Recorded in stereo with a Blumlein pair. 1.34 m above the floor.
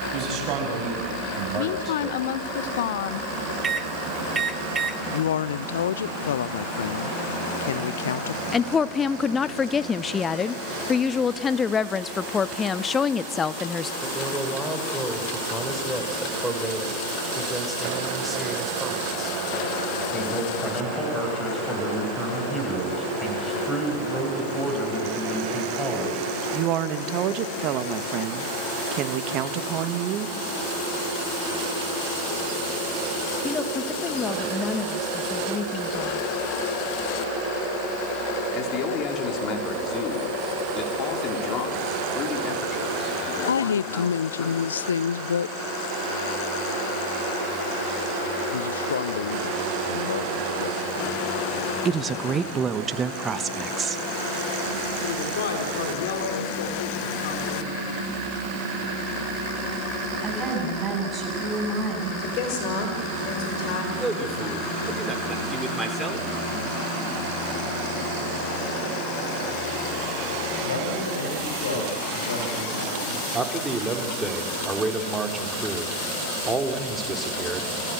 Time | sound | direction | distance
0.1 | a man speaking | 35° right | 7.5 m
1.6 | a woman speaking | 55° left | 1.1 m
3.6 | a microwave | 15° right | 1.2 m
5.1 | a woman speaking | 60° left | 0.6 m
8.5 | a woman speaking | 20° left | 0.6 m
14.0 | a man speaking | straight ahead | 4.5 m
20.1 | a man speaking | 5° left | 7.5 m
26.5 | a woman speaking | 40° right | 1.9 m
33.4 | a woman speaking | 15° left | 1.8 m
38.5 | a man speaking | 35° left | 4 m
43.5 | a woman speaking | 70° left | 0.5 m
48.5 | a man speaking | 65° left | 1.0 m
51.9 | a woman speaking | 20° right | 1.3 m
55.0 | a man speaking | 55° left | 4 m
60.2 | a woman speaking | 10° right | 9.5 m
62.2 | a woman speaking | 40° left | 7 m
63.9 | a man speaking | 10° right | 4.5 m
70.6 | a man speaking | 70° left | 7 m
73.3 | a man speaking | 10° right | 4 m